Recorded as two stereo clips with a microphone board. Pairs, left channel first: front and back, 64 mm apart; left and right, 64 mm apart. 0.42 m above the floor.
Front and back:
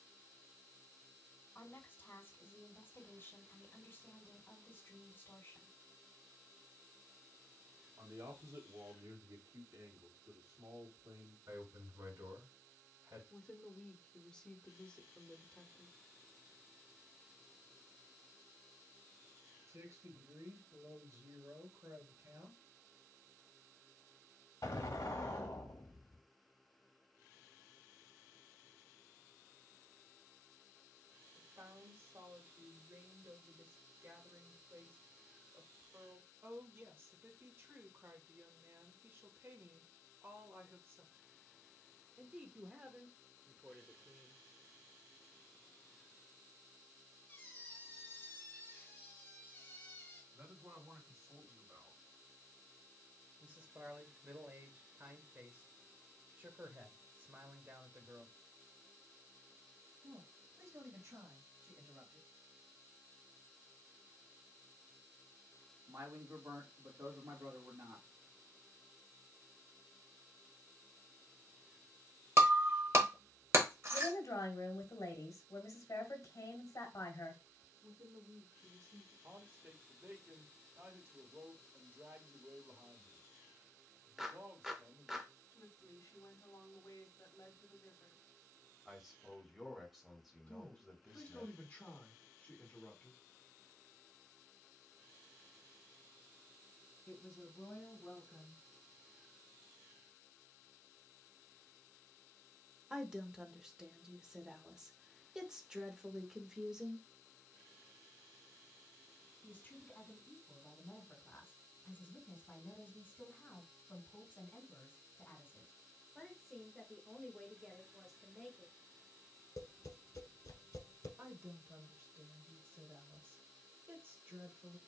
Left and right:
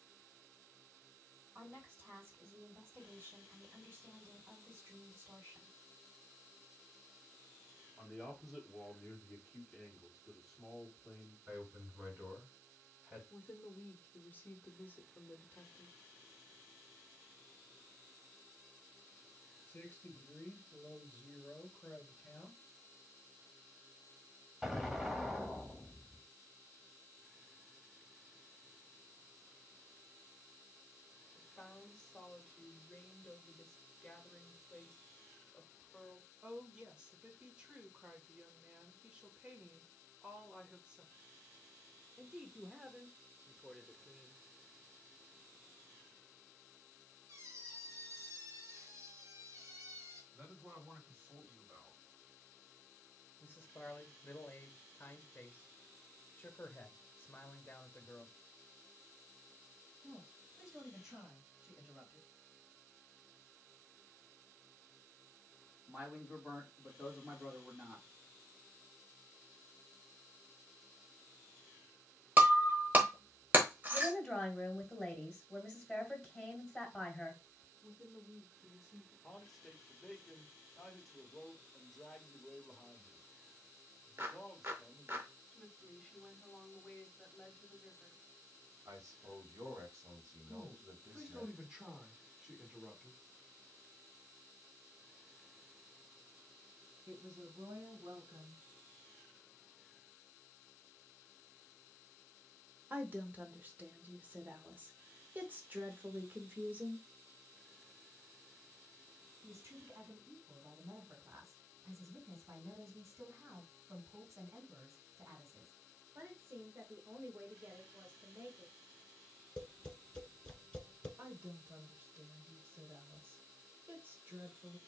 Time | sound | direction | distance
1.6 | a woman speaking | 50° right | 2.5 m
8.0 | a man speaking | straight behind | 2.5 m
11.5 | a man speaking | 155° right | 3 m
13.3 | a woman speaking | 65° left | 0.8 m
19.7 | a man speaking | 150° left | 2.5 m
24.6 | an explosion | 5° right | 0.8 m
31.4 | a woman speaking | 160° left | 1.5 m
36.4 | a woman speaking | 155° right | 1.3 m
42.2 | a man speaking | 150° right | 0.7 m
47.3 | a squeak | 60° right | 1.7 m
50.3 | a man speaking | 150° right | 2.5 m
53.4 | a man speaking | 145° left | 1.3 m
60.0 | a man speaking | 165° right | 2.5 m
65.9 | a man speaking | 160° right | 2.5 m
72.4 | breaking glass | 145° right | 1.1 m
73.9 | a woman speaking | straight ahead | 2 m
77.8 | a woman speaking | 170° right | 2.0 m
79.2 | a man speaking | 175° left | 1.4 m
84.2 | a clap | 100° right | 0.7 m
85.5 | a woman speaking | 5° left | 1.8 m
88.8 | a man speaking | 95° right | 1.9 m
90.5 | a man speaking | 25° right | 1.4 m
97.1 | a woman speaking | 75° right | 2.5 m
102.9 | a woman speaking | 110° right | 0.9 m
109.4 | a woman speaking | 55° right | 3 m
116.2 | a woman speaking | 95° right | 1.0 m
119.6 | tapping | 15° left | 1.0 m
121.2 | a woman speaking | 135° right | 1.3 m